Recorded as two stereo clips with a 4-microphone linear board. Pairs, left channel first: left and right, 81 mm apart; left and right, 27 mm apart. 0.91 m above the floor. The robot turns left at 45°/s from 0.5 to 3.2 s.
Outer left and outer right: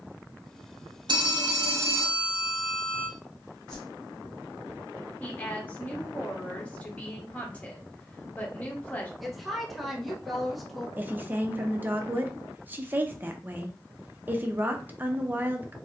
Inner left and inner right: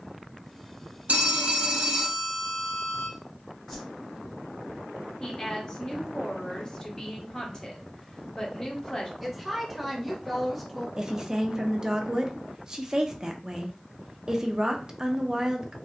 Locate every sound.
1.1 s a phone ringing: 105° right, 0.8 m; by 3.1 s 165° left, 0.8 m
3.7 s a whoosh: 10° left (ahead or behind), 1.9 m
5.2 s a woman speaking: 20° left (ahead or behind), 1.2 m
9.2 s a woman speaking: centre (ahead or behind), 0.8 m
11.0 s a woman speaking: 25° right (ahead or behind), 0.6 m